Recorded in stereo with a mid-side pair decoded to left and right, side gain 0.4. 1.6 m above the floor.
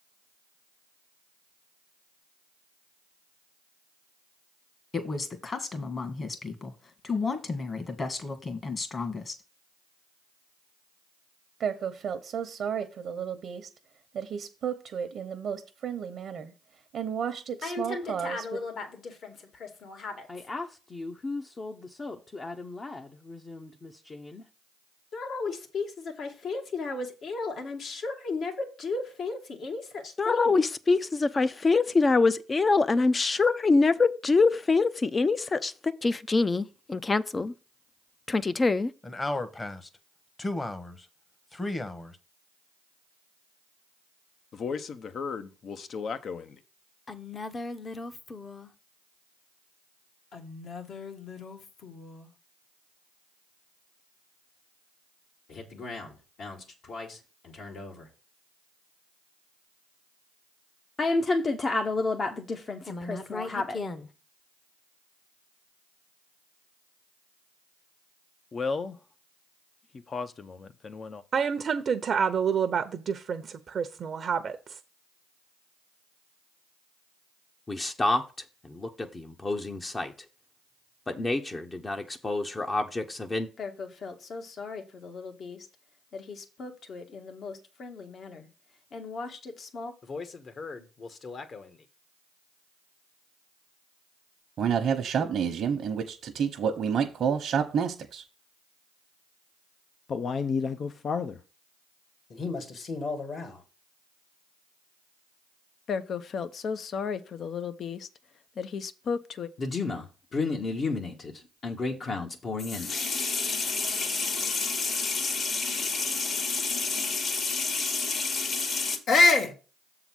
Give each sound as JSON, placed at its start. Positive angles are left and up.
{"t": 4.9, "sound": "a woman speaking", "azimuth_deg": 40, "distance_m": 1.8}
{"t": 11.6, "sound": "a woman speaking", "azimuth_deg": -60, "distance_m": 0.9}
{"t": 17.6, "sound": "a woman speaking", "azimuth_deg": 60, "distance_m": 2.0}
{"t": 20.3, "sound": "a woman speaking", "azimuth_deg": 35, "distance_m": 0.9}
{"t": 25.1, "sound": "a woman speaking", "azimuth_deg": 65, "distance_m": 1.8}
{"t": 30.2, "sound": "a woman speaking", "azimuth_deg": 35, "distance_m": 0.6}
{"t": 36.0, "sound": "a woman speaking", "azimuth_deg": 30, "distance_m": 0.5}
{"t": 39.0, "sound": "a man speaking", "azimuth_deg": 25, "distance_m": 1.2}
{"t": 44.5, "sound": "a man speaking", "azimuth_deg": 60, "distance_m": 0.8}
{"t": 47.1, "sound": "a woman speaking", "azimuth_deg": 35, "distance_m": 0.9}
{"t": 50.3, "sound": "a woman speaking", "azimuth_deg": 65, "distance_m": 1.7}
{"t": 55.5, "sound": "a man speaking", "azimuth_deg": 70, "distance_m": 2.5}
{"t": 61.0, "sound": "a woman speaking", "azimuth_deg": 40, "distance_m": 0.9}
{"t": 62.9, "sound": "a woman speaking", "azimuth_deg": 40, "distance_m": 1.2}
{"t": 68.5, "sound": "a man speaking", "azimuth_deg": 45, "distance_m": 0.7}
{"t": 71.3, "sound": "a woman speaking", "azimuth_deg": -50, "distance_m": 0.7}
{"t": 77.7, "sound": "a man speaking", "azimuth_deg": 30, "distance_m": 0.8}
{"t": 83.6, "sound": "a woman speaking", "azimuth_deg": 60, "distance_m": 1.4}
{"t": 90.0, "sound": "a man speaking", "azimuth_deg": 50, "distance_m": 1.4}
{"t": 94.6, "sound": "a man speaking", "azimuth_deg": -60, "distance_m": 1.0}
{"t": 100.1, "sound": "a man speaking", "azimuth_deg": 55, "distance_m": 0.6}
{"t": 102.3, "sound": "a man speaking", "azimuth_deg": 60, "distance_m": 2.5}
{"t": 105.9, "sound": "a woman speaking", "azimuth_deg": 60, "distance_m": 0.7}
{"t": 109.6, "sound": "a man speaking", "azimuth_deg": 55, "distance_m": 1.3}
{"t": 112.6, "sound": "a running tap", "azimuth_deg": 60, "distance_m": 2.0}
{"t": 119.1, "sound": "a shout", "azimuth_deg": 70, "distance_m": 1.1}